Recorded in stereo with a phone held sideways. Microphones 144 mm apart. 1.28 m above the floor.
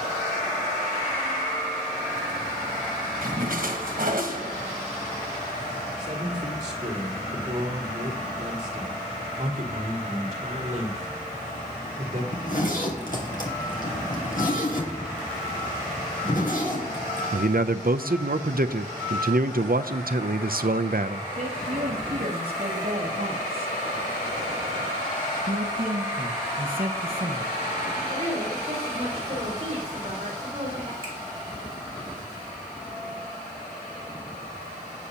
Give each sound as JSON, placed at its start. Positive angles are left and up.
{"t": 3.2, "sound": "a splash", "side_deg": -65, "distance_m": 1.3}
{"t": 6.0, "sound": "a man speaking", "side_deg": -50, "distance_m": 3.5}
{"t": 12.3, "sound": "a zipper", "side_deg": 65, "distance_m": 2.5}
{"t": 17.3, "sound": "a man speaking", "side_deg": -70, "distance_m": 0.5}
{"t": 21.4, "sound": "a woman speaking", "side_deg": -70, "distance_m": 2.5}
{"t": 25.5, "sound": "a man speaking", "side_deg": -70, "distance_m": 1.4}
{"t": 28.1, "sound": "a woman speaking", "side_deg": -50, "distance_m": 4.5}
{"t": 31.0, "sound": "a finger snap", "side_deg": -35, "distance_m": 7.5}